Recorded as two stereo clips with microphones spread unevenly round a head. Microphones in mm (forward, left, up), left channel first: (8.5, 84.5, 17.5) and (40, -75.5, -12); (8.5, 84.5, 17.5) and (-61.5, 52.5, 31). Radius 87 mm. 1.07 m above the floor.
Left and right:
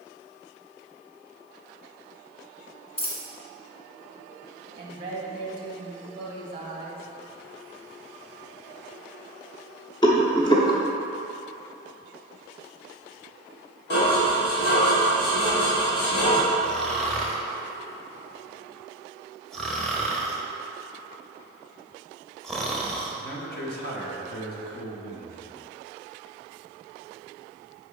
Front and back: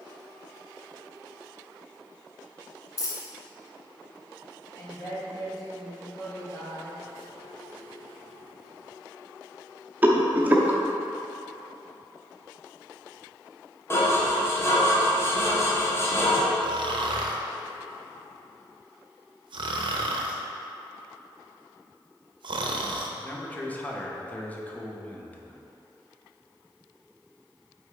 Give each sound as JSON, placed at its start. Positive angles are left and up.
{"t": 3.0, "sound": "a dropped coin", "azimuth_deg": 65, "distance_m": 1.5}
{"t": 4.8, "sound": "a woman speaking", "azimuth_deg": -25, "distance_m": 1.8}
{"t": 10.0, "sound": "a rattle", "azimuth_deg": 150, "distance_m": 0.7}
{"t": 13.9, "sound": "dishes clattering", "azimuth_deg": 80, "distance_m": 1.7}
{"t": 16.6, "sound": "snoring", "azimuth_deg": -170, "distance_m": 0.7}
{"t": 23.2, "sound": "a man speaking", "azimuth_deg": 85, "distance_m": 1.2}